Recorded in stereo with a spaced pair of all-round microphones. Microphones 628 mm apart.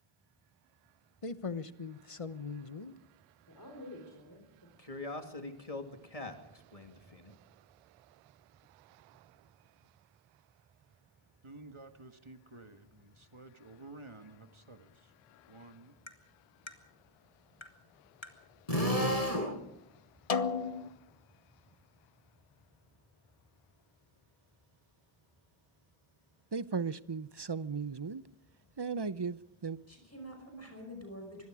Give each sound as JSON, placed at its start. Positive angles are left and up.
{"t": 1.2, "sound": "a man speaking", "side_deg": 55, "distance_m": 1.1}
{"t": 3.5, "sound": "a woman speaking", "side_deg": 30, "distance_m": 4.5}
{"t": 4.8, "sound": "a man speaking", "side_deg": 65, "distance_m": 2.5}
{"t": 11.4, "sound": "a man speaking", "side_deg": -50, "distance_m": 1.6}
{"t": 16.1, "sound": "tapping", "side_deg": 45, "distance_m": 2.0}
{"t": 18.7, "sound": "a drill", "side_deg": 65, "distance_m": 9.0}
{"t": 20.3, "sound": "a snare drum", "side_deg": 65, "distance_m": 0.9}
{"t": 26.5, "sound": "a man speaking", "side_deg": -40, "distance_m": 0.7}
{"t": 29.9, "sound": "a woman speaking", "side_deg": 25, "distance_m": 5.0}